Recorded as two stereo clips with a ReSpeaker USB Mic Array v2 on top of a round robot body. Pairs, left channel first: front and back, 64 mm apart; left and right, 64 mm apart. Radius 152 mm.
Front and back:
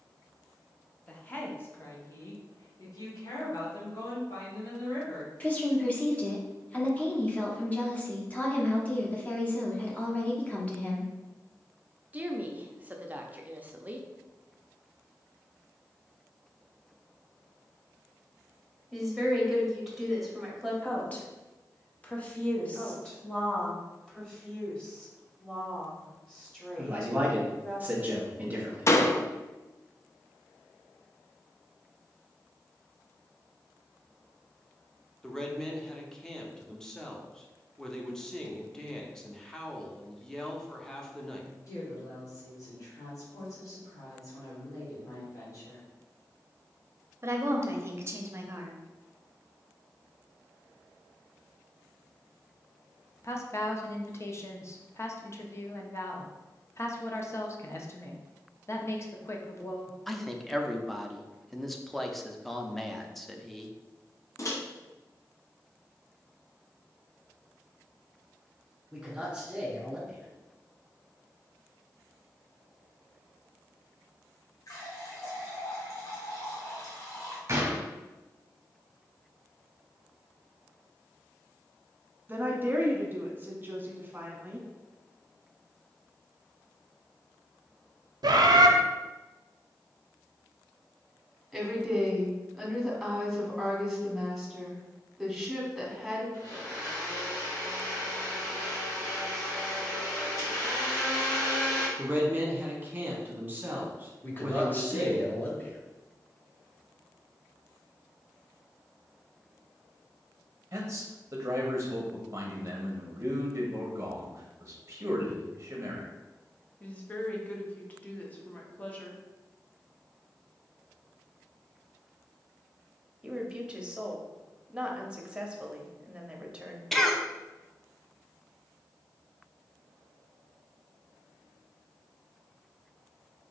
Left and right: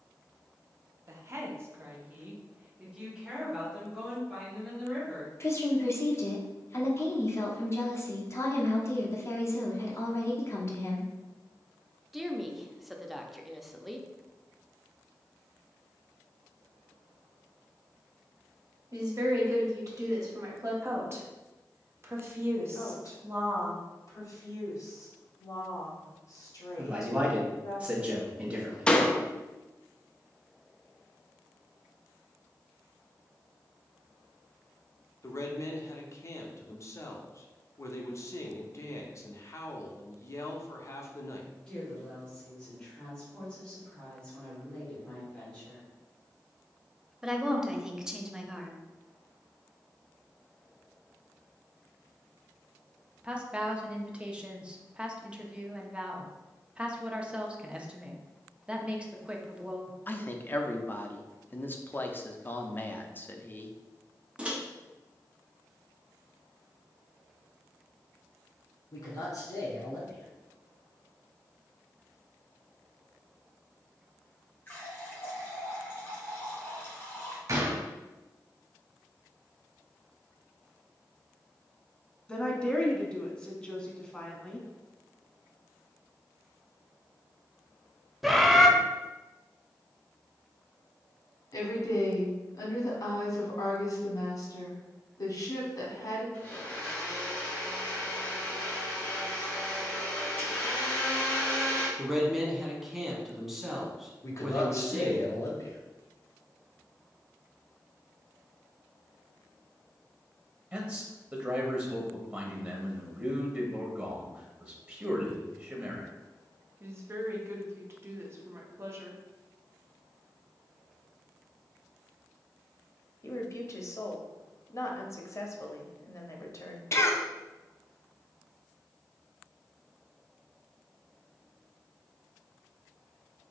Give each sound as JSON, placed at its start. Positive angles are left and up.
{"t": 1.1, "sound": "a woman speaking", "azimuth_deg": -65, "distance_m": 1.1}
{"t": 5.4, "sound": "a woman speaking", "azimuth_deg": 60, "distance_m": 1.2}
{"t": 12.1, "sound": "a woman speaking", "azimuth_deg": 180, "distance_m": 0.8}
{"t": 18.9, "sound": "a woman speaking", "azimuth_deg": -90, "distance_m": 1.6}
{"t": 20.8, "sound": "a woman speaking", "azimuth_deg": -60, "distance_m": 1.2}
{"t": 22.7, "sound": "a woman speaking", "azimuth_deg": 80, "distance_m": 1.9}
{"t": 26.8, "sound": "a man speaking", "azimuth_deg": -145, "distance_m": 1.5}
{"t": 28.9, "sound": "a door slam", "azimuth_deg": 20, "distance_m": 0.6}
{"t": 35.2, "sound": "a man speaking", "azimuth_deg": 80, "distance_m": 1.0}
{"t": 41.7, "sound": "a woman speaking", "azimuth_deg": 10, "distance_m": 1.9}
{"t": 47.2, "sound": "a woman speaking", "azimuth_deg": -170, "distance_m": 0.9}
{"t": 53.2, "sound": "a woman speaking", "azimuth_deg": -25, "distance_m": 0.9}
{"t": 60.1, "sound": "a man speaking", "azimuth_deg": 85, "distance_m": 0.7}
{"t": 64.4, "sound": "a microwave", "azimuth_deg": -20, "distance_m": 1.0}
{"t": 68.9, "sound": "a man speaking", "azimuth_deg": 95, "distance_m": 1.8}
{"t": 74.7, "sound": "a running tap", "azimuth_deg": 30, "distance_m": 1.7}
{"t": 77.5, "sound": "a gunshot", "azimuth_deg": -130, "distance_m": 1.4}
{"t": 82.3, "sound": "a woman speaking", "azimuth_deg": 155, "distance_m": 1.2}
{"t": 88.2, "sound": "a bird", "azimuth_deg": 180, "distance_m": 0.6}
{"t": 91.5, "sound": "a woman speaking", "azimuth_deg": 90, "distance_m": 1.7}
{"t": 96.3, "sound": "a blender", "azimuth_deg": 25, "distance_m": 2.0}
{"t": 102.0, "sound": "a man speaking", "azimuth_deg": -170, "distance_m": 1.4}
{"t": 104.2, "sound": "a man speaking", "azimuth_deg": 55, "distance_m": 1.2}
{"t": 110.7, "sound": "a man speaking", "azimuth_deg": -145, "distance_m": 1.0}
{"t": 116.8, "sound": "a woman speaking", "azimuth_deg": -60, "distance_m": 1.1}
{"t": 123.2, "sound": "a woman speaking", "azimuth_deg": 110, "distance_m": 1.0}
{"t": 126.9, "sound": "a cough", "azimuth_deg": 85, "distance_m": 0.9}